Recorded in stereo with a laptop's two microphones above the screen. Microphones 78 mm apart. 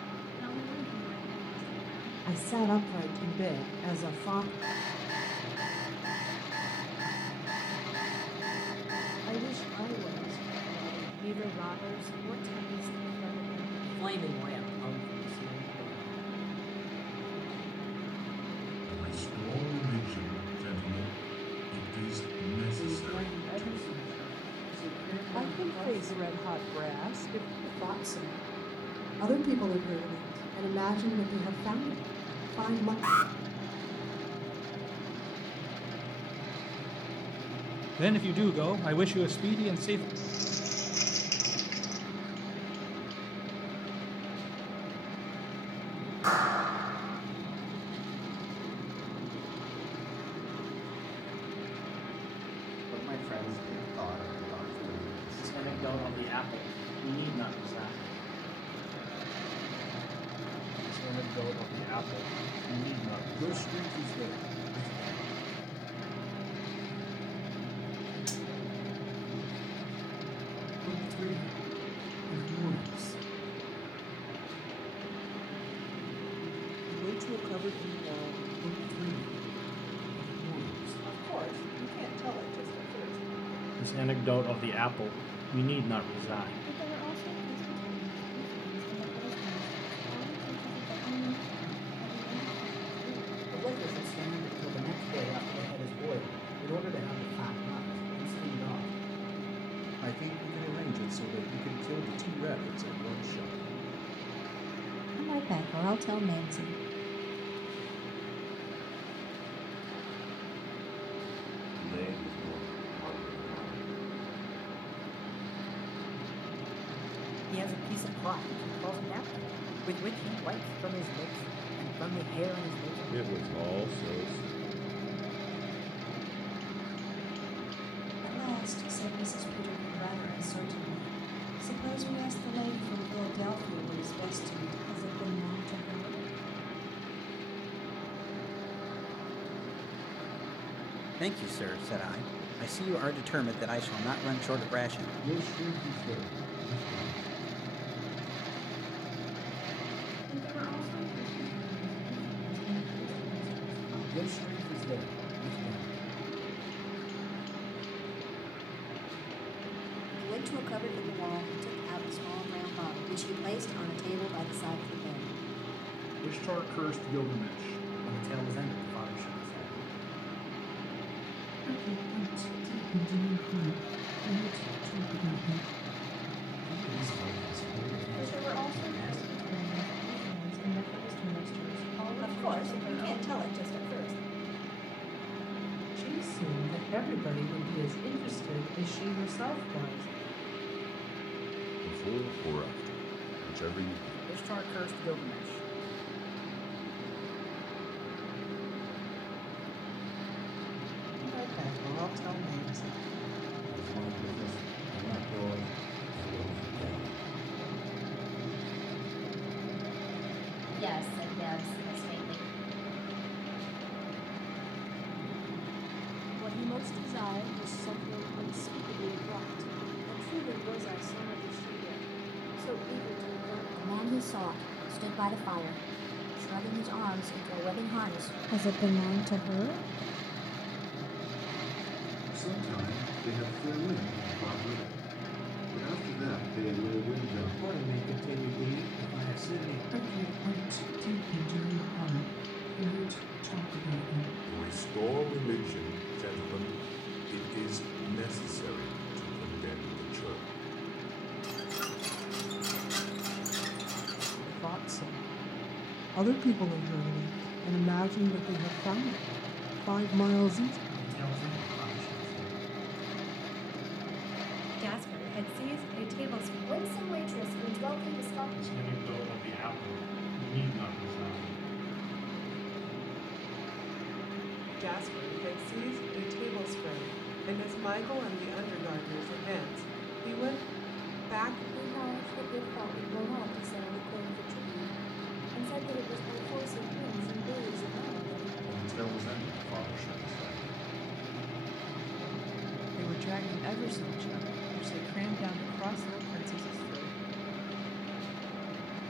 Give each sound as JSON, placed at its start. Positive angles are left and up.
{"t": 0.4, "sound": "a woman speaking", "side_deg": -10, "distance_m": 7.0}
{"t": 2.2, "sound": "a woman speaking", "side_deg": 30, "distance_m": 0.6}
{"t": 4.6, "sound": "an alarm clock", "side_deg": -30, "distance_m": 5.0}
{"t": 9.3, "sound": "a woman speaking", "side_deg": 55, "distance_m": 0.8}
{"t": 11.2, "sound": "a woman speaking", "side_deg": -15, "distance_m": 0.5}
{"t": 13.8, "sound": "a man speaking", "side_deg": 10, "distance_m": 3.0}
{"t": 18.9, "sound": "a man speaking", "side_deg": -5, "distance_m": 8.0}
{"t": 22.8, "sound": "a woman speaking", "side_deg": -30, "distance_m": 2.0}
{"t": 25.4, "sound": "a woman speaking", "side_deg": -40, "distance_m": 0.7}
{"t": 27.6, "sound": "a woman speaking", "side_deg": -50, "distance_m": 1.6}
{"t": 33.0, "sound": "an alarm", "side_deg": 30, "distance_m": 0.8}
{"t": 38.0, "sound": "a man speaking", "side_deg": -10, "distance_m": 0.5}
{"t": 40.2, "sound": "crumpling", "side_deg": 40, "distance_m": 1.6}
{"t": 46.2, "sound": "a clap", "side_deg": -40, "distance_m": 3.5}
{"t": 52.9, "sound": "a man speaking", "side_deg": -40, "distance_m": 1.2}
{"t": 55.4, "sound": "a man speaking", "side_deg": 40, "distance_m": 2.5}
{"t": 60.9, "sound": "a man speaking", "side_deg": 55, "distance_m": 1.5}
{"t": 63.4, "sound": "a man speaking", "side_deg": -35, "distance_m": 1.3}
{"t": 68.3, "sound": "cutlery clinking", "side_deg": 10, "distance_m": 1.4}
{"t": 70.8, "sound": "a man speaking", "side_deg": -50, "distance_m": 2.5}
{"t": 76.9, "sound": "a woman speaking", "side_deg": -45, "distance_m": 1.0}
{"t": 78.6, "sound": "a man speaking", "side_deg": -25, "distance_m": 1.5}
{"t": 81.0, "sound": "a woman speaking", "side_deg": -30, "distance_m": 3.0}
{"t": 83.8, "sound": "a man speaking", "side_deg": 25, "distance_m": 0.7}
{"t": 86.7, "sound": "a woman speaking", "side_deg": 50, "distance_m": 1.1}
{"t": 93.5, "sound": "a man speaking", "side_deg": -25, "distance_m": 3.5}
{"t": 100.0, "sound": "a man speaking", "side_deg": -50, "distance_m": 0.8}
{"t": 105.2, "sound": "a woman speaking", "side_deg": -65, "distance_m": 0.7}
{"t": 111.8, "sound": "a man speaking", "side_deg": 0, "distance_m": 8.0}
{"t": 117.5, "sound": "a man speaking", "side_deg": 20, "distance_m": 1.0}
{"t": 123.1, "sound": "a man speaking", "side_deg": -20, "distance_m": 0.6}
{"t": 128.2, "sound": "a woman speaking", "side_deg": 85, "distance_m": 2.5}
{"t": 134.9, "sound": "a woman speaking", "side_deg": 0, "distance_m": 3.5}
{"t": 141.2, "sound": "a man speaking", "side_deg": 0, "distance_m": 0.5}
{"t": 145.2, "sound": "a man speaking", "side_deg": -20, "distance_m": 2.0}
{"t": 150.3, "sound": "a woman speaking", "side_deg": -15, "distance_m": 8.0}
{"t": 154.1, "sound": "a man speaking", "side_deg": 50, "distance_m": 1.5}
{"t": 160.2, "sound": "a woman speaking", "side_deg": -5, "distance_m": 2.0}
{"t": 166.2, "sound": "a man speaking", "side_deg": 10, "distance_m": 0.8}
{"t": 168.0, "sound": "a man speaking", "side_deg": -25, "distance_m": 2.0}
{"t": 171.7, "sound": "a woman speaking", "side_deg": -25, "distance_m": 7.0}
{"t": 176.7, "sound": "a man speaking", "side_deg": -10, "distance_m": 6.5}
{"t": 178.2, "sound": "a woman speaking", "side_deg": 10, "distance_m": 5.0}
{"t": 182.2, "sound": "a woman speaking", "side_deg": -5, "distance_m": 4.0}
{"t": 186.0, "sound": "a woman speaking", "side_deg": 0, "distance_m": 4.0}
{"t": 191.8, "sound": "a man speaking", "side_deg": 60, "distance_m": 0.6}
{"t": 194.3, "sound": "a man speaking", "side_deg": 30, "distance_m": 1.1}
{"t": 201.2, "sound": "a woman speaking", "side_deg": -55, "distance_m": 1.8}
{"t": 203.7, "sound": "a man speaking", "side_deg": -35, "distance_m": 2.5}
{"t": 210.7, "sound": "a woman speaking", "side_deg": -10, "distance_m": 5.5}
{"t": 216.4, "sound": "a woman speaking", "side_deg": -35, "distance_m": 0.9}
{"t": 220.1, "sound": "a woman speaking", "side_deg": 40, "distance_m": 2.5}
{"t": 223.8, "sound": "a woman speaking", "side_deg": -60, "distance_m": 1.0}
{"t": 228.5, "sound": "a woman speaking", "side_deg": 55, "distance_m": 0.5}
{"t": 232.3, "sound": "a man speaking", "side_deg": -15, "distance_m": 7.5}
{"t": 237.6, "sound": "a man speaking", "side_deg": 35, "distance_m": 1.8}
{"t": 239.9, "sound": "a woman speaking", "side_deg": -25, "distance_m": 5.5}
{"t": 244.5, "sound": "a man speaking", "side_deg": 40, "distance_m": 2.0}
{"t": 251.4, "sound": "a squeak", "side_deg": 5, "distance_m": 2.5}
{"t": 254.5, "sound": "a woman speaking", "side_deg": 45, "distance_m": 1.0}
{"t": 260.9, "sound": "a man speaking", "side_deg": 5, "distance_m": 5.5}
{"t": 264.8, "sound": "a woman speaking", "side_deg": -5, "distance_m": 1.1}
{"t": 266.7, "sound": "a woman speaking", "side_deg": 0, "distance_m": 3.5}
{"t": 268.6, "sound": "a man speaking", "side_deg": 10, "distance_m": 5.0}
{"t": 274.8, "sound": "a woman speaking", "side_deg": -45, "distance_m": 1.3}
{"t": 281.7, "sound": "a woman speaking", "side_deg": 40, "distance_m": 2.5}
{"t": 288.6, "sound": "a man speaking", "side_deg": 0, "distance_m": 4.5}
{"t": 293.0, "sound": "a woman speaking", "side_deg": -5, "distance_m": 0.7}